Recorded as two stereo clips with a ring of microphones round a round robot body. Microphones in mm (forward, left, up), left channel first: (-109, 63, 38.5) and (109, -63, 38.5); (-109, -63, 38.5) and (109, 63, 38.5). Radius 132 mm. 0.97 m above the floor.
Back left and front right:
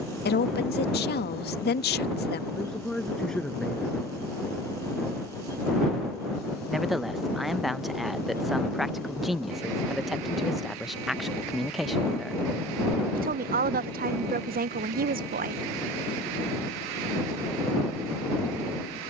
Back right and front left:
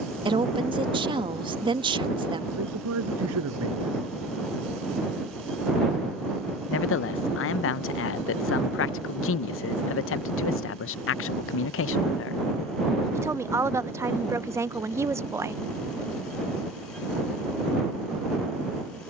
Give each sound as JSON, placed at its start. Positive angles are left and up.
{"t": 0.2, "sound": "a woman speaking", "azimuth_deg": 100}
{"t": 2.5, "sound": "a man speaking", "azimuth_deg": 60}
{"t": 6.7, "sound": "a man speaking", "azimuth_deg": -120}
{"t": 13.2, "sound": "a woman speaking", "azimuth_deg": -40}